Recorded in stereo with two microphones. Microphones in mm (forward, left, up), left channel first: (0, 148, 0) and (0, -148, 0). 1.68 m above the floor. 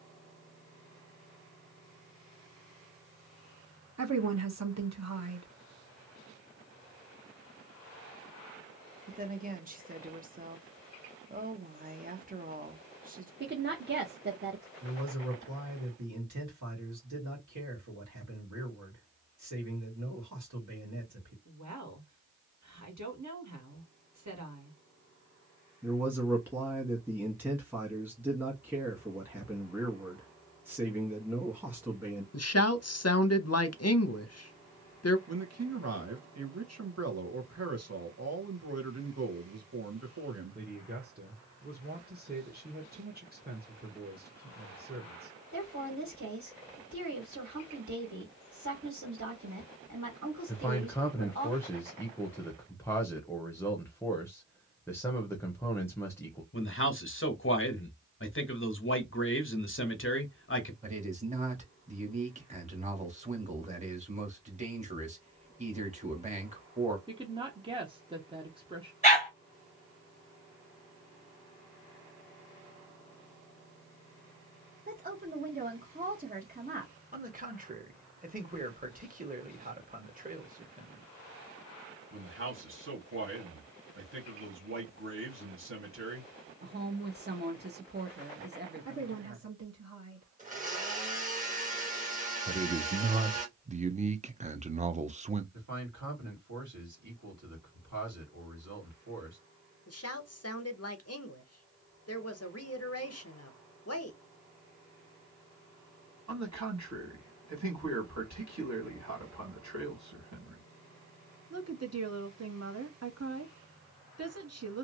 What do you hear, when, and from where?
4.0 s a woman speaking: 65° right (ahead or behind), 1.0 m
9.1 s a woman speaking: 30° right (ahead or behind), 0.9 m
13.4 s a woman speaking: 35° right (ahead or behind), 0.8 m
14.8 s a man speaking: 80° right, 1.7 m
21.4 s a woman speaking: 65° right (ahead or behind), 1.8 m
25.8 s a man speaking: 5° right (ahead or behind), 1.1 m
32.3 s a woman speaking: 55° left (ahead or behind), 0.5 m
35.3 s a man speaking: 60° right (ahead or behind), 1.1 m
40.5 s a man speaking: 30° right (ahead or behind), 1.0 m
45.5 s a woman speaking: 70° right (ahead or behind), 2.0 m
50.5 s a man speaking: 10° left (ahead or behind), 0.7 m
56.5 s a man speaking: 45° left (ahead or behind), 0.9 m
60.8 s a man speaking: 25° right (ahead or behind), 1.3 m
67.1 s a woman speaking: 15° right (ahead or behind), 0.9 m
69.0 s a dog barking: 25° left (ahead or behind), 1.2 m
74.9 s a woman speaking: 30° right (ahead or behind), 0.9 m
77.1 s a man speaking: 30° right (ahead or behind), 1.1 m
82.1 s a man speaking: 45° right (ahead or behind), 1.6 m
86.6 s a woman speaking: 35° right (ahead or behind), 0.9 m
88.8 s a woman speaking: 60° right (ahead or behind), 1.2 m
90.4 s a blender: 25° right (ahead or behind), 1.2 m
92.5 s a man speaking: 25° right (ahead or behind), 0.5 m
95.5 s a man speaking: 90° right, 1.8 m
99.9 s a woman speaking: 55° left (ahead or behind), 0.7 m
106.3 s a man speaking: 70° right (ahead or behind), 2 m
111.5 s a woman speaking: 55° right (ahead or behind), 1.0 m